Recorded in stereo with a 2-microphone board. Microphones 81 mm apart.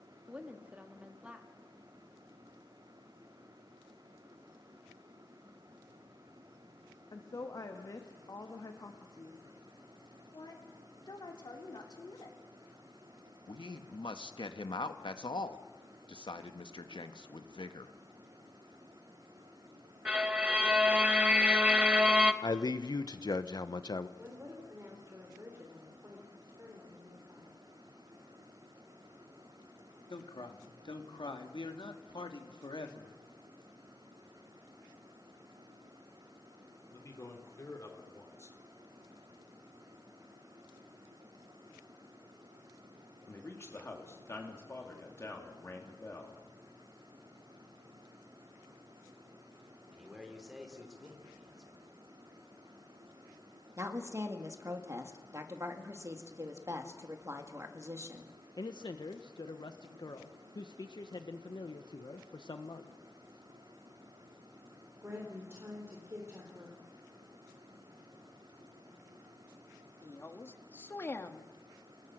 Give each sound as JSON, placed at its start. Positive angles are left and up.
{"t": 0.3, "sound": "a woman speaking", "side_deg": -15, "distance_m": 2.5}
{"t": 7.1, "sound": "a woman speaking", "side_deg": 50, "distance_m": 1.6}
{"t": 10.3, "sound": "a woman speaking", "side_deg": 60, "distance_m": 4.0}
{"t": 13.5, "sound": "a man speaking", "side_deg": 85, "distance_m": 1.3}
{"t": 20.1, "sound": "a violin", "side_deg": -15, "distance_m": 1.0}
{"t": 22.4, "sound": "a man speaking", "side_deg": 60, "distance_m": 1.1}
{"t": 24.2, "sound": "a woman speaking", "side_deg": -35, "distance_m": 3.5}
{"t": 30.1, "sound": "a man speaking", "side_deg": 80, "distance_m": 2.5}
{"t": 36.9, "sound": "a man speaking", "side_deg": 35, "distance_m": 3.0}
{"t": 43.3, "sound": "a man speaking", "side_deg": 30, "distance_m": 3.0}
{"t": 49.9, "sound": "a man speaking", "side_deg": -5, "distance_m": 4.5}
{"t": 53.8, "sound": "a woman speaking", "side_deg": -35, "distance_m": 2.5}
{"t": 58.6, "sound": "a man speaking", "side_deg": 65, "distance_m": 1.2}
{"t": 65.0, "sound": "a woman speaking", "side_deg": -30, "distance_m": 3.5}
{"t": 70.0, "sound": "a woman speaking", "side_deg": 25, "distance_m": 1.7}